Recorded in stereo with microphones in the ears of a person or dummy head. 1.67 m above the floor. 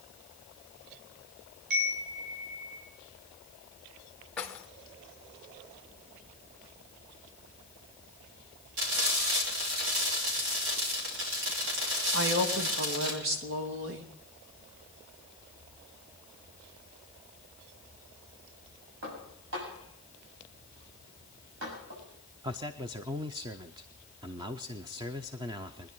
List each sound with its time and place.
1.7 s a chime: 50° right (ahead or behind), 6.5 m
4.4 s keys jangling: centre (ahead or behind), 1.3 m
8.8 s frying: 75° right (ahead or behind), 3.5 m
12.1 s a woman speaking: 75° right (ahead or behind), 2.5 m
19.0 s dishes clattering: 80° right, 7 m
22.4 s a man speaking: 25° right (ahead or behind), 0.6 m